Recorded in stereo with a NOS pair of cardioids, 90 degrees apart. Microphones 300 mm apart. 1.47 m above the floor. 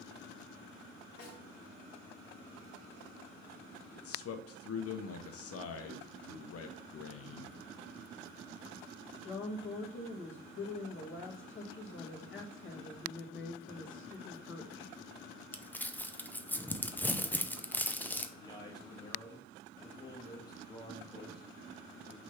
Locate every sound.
1.2 s a snare drum: 60° left, 3 m
3.9 s a man speaking: 55° left, 0.9 m
9.2 s a woman speaking: 45° left, 2.5 m
15.5 s crumpling: 5° left, 0.7 m
18.4 s a man speaking: 15° left, 2 m